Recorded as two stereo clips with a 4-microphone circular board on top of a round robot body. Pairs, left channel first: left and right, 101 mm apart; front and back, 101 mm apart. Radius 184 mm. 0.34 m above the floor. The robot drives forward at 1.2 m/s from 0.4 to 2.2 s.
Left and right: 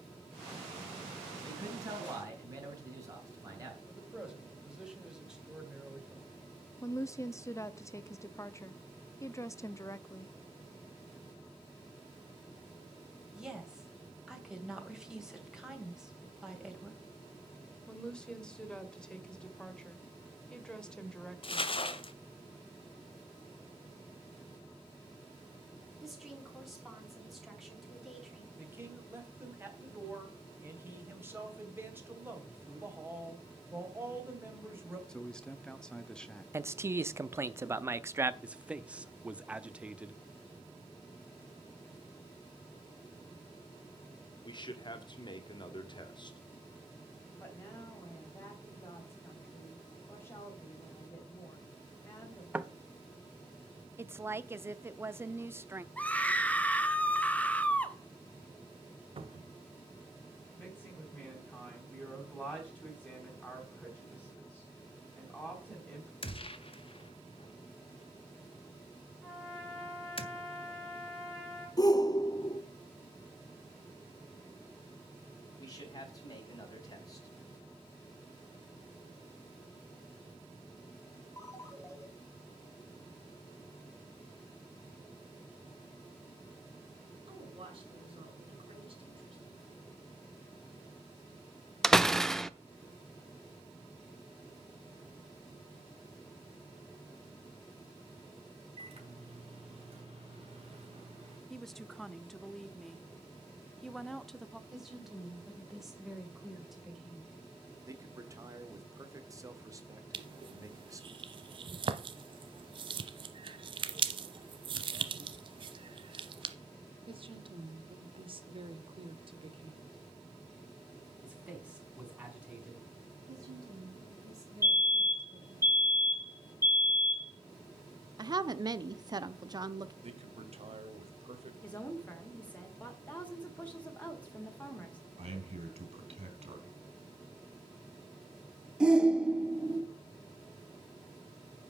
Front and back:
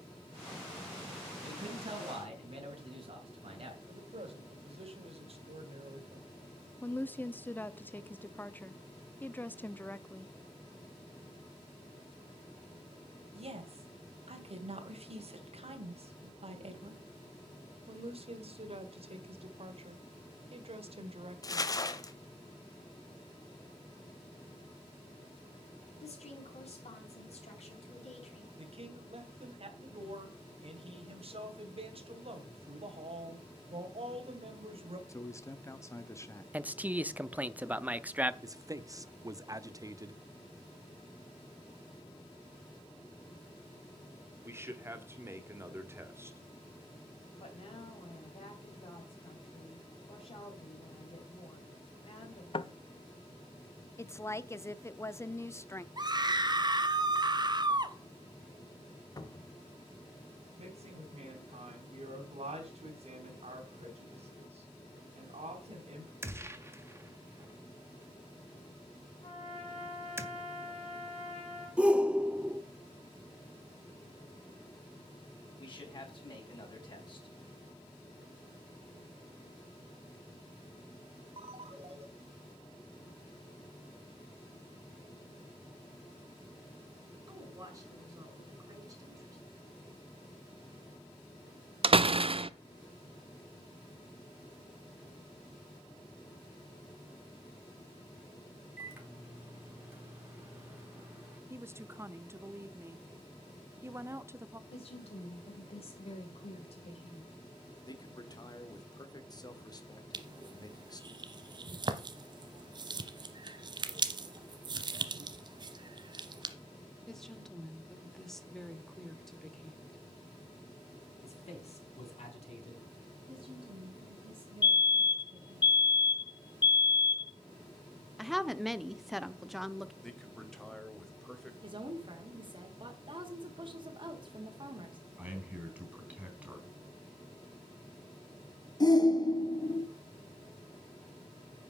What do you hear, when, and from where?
1.4 s a man speaking: 145° right, 4.5 m; by 3.8 s 150° right, 5 m
3.9 s a man speaking: 175° right, 3.5 m
6.8 s a woman speaking: 55° left, 0.9 m
13.3 s a woman speaking: 175° right, 2.5 m
17.9 s a woman speaking: 170° left, 1.8 m
21.4 s crumpling: 55° left, 1.1 m
26.0 s a woman speaking: straight ahead, 5 m
28.6 s a man speaking: 160° right, 3 m
35.1 s a man speaking: 15° left, 1.1 m
36.5 s a man speaking: 120° right, 0.9 m
38.4 s a man speaking: 160° right, 1.0 m
44.4 s a man speaking: 120° left, 2 m
47.4 s a woman speaking: 25° left, 3 m
52.5 s knocking: 15° right, 0.9 m
54.0 s a woman speaking: 40° right, 0.9 m
56.0 s a scream: 160° left, 1.6 m
59.2 s a cupboard door: 55° right, 1.0 m
60.6 s a woman speaking: straight behind, 3.5 m
66.2 s a gunshot: 115° left, 1.7 m
69.2 s a trumpet: 5° left, 5 m
71.8 s a shout: 105° left, 1.0 m
75.6 s a man speaking: 40° left, 4.5 m
81.4 s a ringtone: 155° left, 2.5 m
87.3 s a woman speaking: 125° right, 5.5 m
91.8 s a door slam: 175° left, 0.8 m
98.8 s a microwave: 115° right, 4 m
101.5 s a woman speaking: 175° left, 1.0 m
104.7 s a woman speaking: straight ahead, 2.5 m
107.9 s a man speaking: 40° right, 1.8 m
110.1 s crushing: 130° right, 0.7 m
117.1 s a woman speaking: 85° right, 1.7 m
121.2 s a man speaking: 10° right, 4 m
123.3 s a woman speaking: 145° right, 4.5 m
124.6 s a fire alarm: 35° left, 4.5 m
128.2 s a woman speaking: 95° right, 0.9 m
130.0 s a man speaking: 85° right, 2 m
131.6 s a woman speaking: 160° left, 2 m
135.2 s a man speaking: 105° right, 4 m
138.8 s a shout: 15° right, 1.1 m